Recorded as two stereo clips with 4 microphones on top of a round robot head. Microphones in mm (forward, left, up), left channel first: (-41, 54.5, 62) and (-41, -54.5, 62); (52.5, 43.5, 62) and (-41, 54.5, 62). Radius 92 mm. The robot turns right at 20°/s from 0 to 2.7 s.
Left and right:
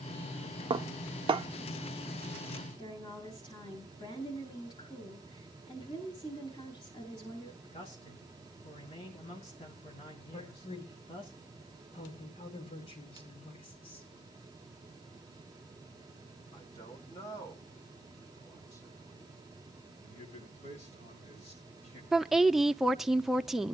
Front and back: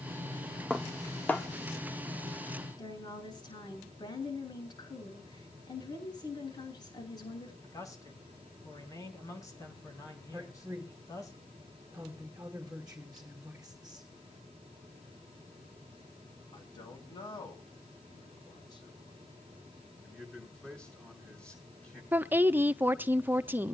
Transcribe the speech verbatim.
During all this time, Brandon remained cool and really seemed unconscious of his wonderful Augustine, who remained amongst them for nine years, free, thus developing other virtues and vices. I don't know. He had been placed on his king. From A D fourteen fourteen.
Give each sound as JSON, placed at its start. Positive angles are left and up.
{"t": 0.7, "sound": "dishes clattering", "azimuth_deg": -90, "distance_m": 0.6}
{"t": 2.8, "sound": "a woman speaking", "azimuth_deg": 35, "distance_m": 7.0}
{"t": 7.6, "sound": "a man speaking", "azimuth_deg": 45, "distance_m": 4.0}
{"t": 10.3, "sound": "a man speaking", "azimuth_deg": 95, "distance_m": 3.0}
{"t": 16.5, "sound": "a man speaking", "azimuth_deg": 35, "distance_m": 3.5}
{"t": 20.0, "sound": "a man speaking", "azimuth_deg": 70, "distance_m": 7.0}
{"t": 22.1, "sound": "a woman speaking", "azimuth_deg": -170, "distance_m": 0.7}